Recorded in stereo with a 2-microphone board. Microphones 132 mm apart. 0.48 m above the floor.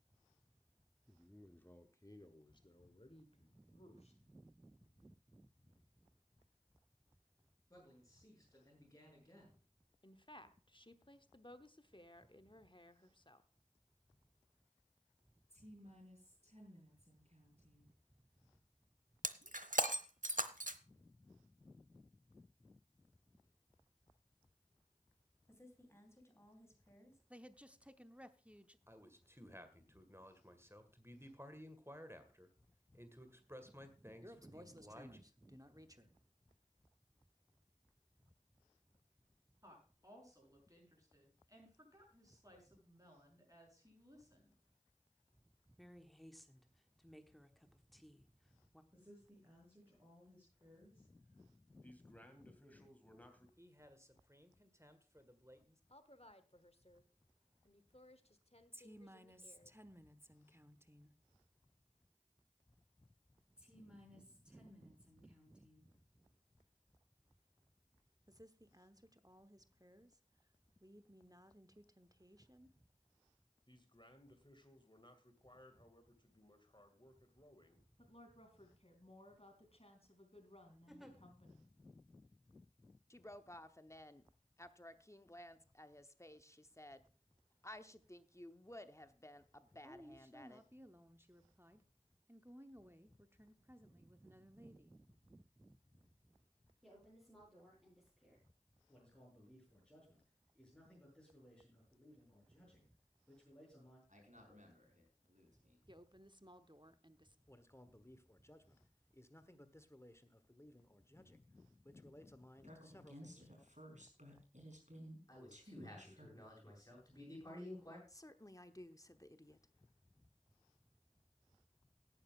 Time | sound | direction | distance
1.1 | a man speaking | 5° right (ahead or behind) | 1.0 m
7.7 | a man speaking | 25° left (ahead or behind) | 7.5 m
10.0 | a woman speaking | 40° left (ahead or behind) | 1.0 m
15.5 | a woman speaking | 50° right (ahead or behind) | 6 m
19.2 | breaking glass | 80° right | 0.9 m
25.5 | a woman speaking | 20° left (ahead or behind) | 4 m
27.3 | a man speaking | 10° right (ahead or behind) | 0.8 m
28.9 | a man speaking | 20° right (ahead or behind) | 2.0 m
34.2 | a man speaking | 25° right (ahead or behind) | 1.1 m
39.6 | a woman speaking | 25° right (ahead or behind) | 7 m
45.8 | a woman speaking | centre (ahead or behind) | 1.4 m
48.9 | a woman speaking | 20° right (ahead or behind) | 8 m
51.8 | a man speaking | 10° left (ahead or behind) | 2.5 m
53.6 | a man speaking | 20° right (ahead or behind) | 1.8 m
55.9 | a woman speaking | 50° left (ahead or behind) | 1.3 m
58.7 | a woman speaking | 20° right (ahead or behind) | 1.0 m
63.6 | a woman speaking | 5° right (ahead or behind) | 6.5 m
68.3 | a woman speaking | 30° right (ahead or behind) | 1.0 m
73.7 | a man speaking | 35° left (ahead or behind) | 2.5 m
78.0 | a woman speaking | 50° left (ahead or behind) | 3.5 m
80.9 | a giggle | centre (ahead or behind) | 2 m
83.1 | a woman speaking | 20° left (ahead or behind) | 0.8 m
89.8 | a woman speaking | 15° right (ahead or behind) | 0.8 m
96.8 | a woman speaking | centre (ahead or behind) | 9 m
98.9 | a man speaking | 5° left (ahead or behind) | 8 m
104.1 | a man speaking | 70° right (ahead or behind) | 5.5 m
105.9 | a woman speaking | 35° right (ahead or behind) | 0.9 m
107.5 | a man speaking | 20° left (ahead or behind) | 1.4 m
112.6 | a woman speaking | 65° right (ahead or behind) | 5 m
115.3 | a man speaking | 25° left (ahead or behind) | 9 m
118.1 | a woman speaking | 25° left (ahead or behind) | 0.9 m